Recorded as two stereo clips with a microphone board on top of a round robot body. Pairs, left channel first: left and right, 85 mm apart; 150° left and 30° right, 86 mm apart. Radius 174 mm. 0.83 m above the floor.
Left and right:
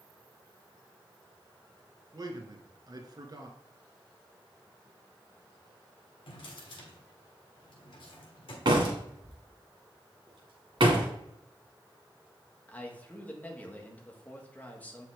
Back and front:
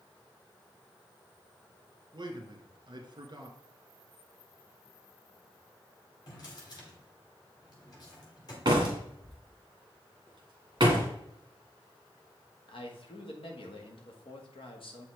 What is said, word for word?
Wait a minute, I'd forgotten. I threw the nebula into the fourth drive some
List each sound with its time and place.
2.1 s a man speaking: 60° right, 1.6 m
6.3 s a drawer: 105° left, 1.7 m
8.7 s a door slam: 70° right, 1.9 m
12.7 s a man speaking: 160° left, 1.6 m